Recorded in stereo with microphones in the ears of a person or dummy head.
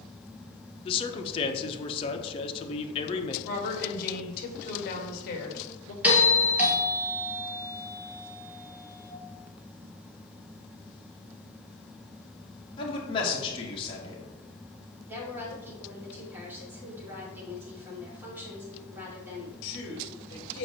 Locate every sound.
0.8 s a man speaking: 30° left (ahead or behind), 0.7 m
3.4 s a woman speaking: 50° left (ahead or behind), 1.6 m
6.0 s a doorbell: 10° right (ahead or behind), 1.7 m
12.8 s a man speaking: 30° left (ahead or behind), 1.3 m
15.1 s a woman speaking: 15° right (ahead or behind), 2.5 m
19.6 s a man speaking: 65° left (ahead or behind), 1.4 m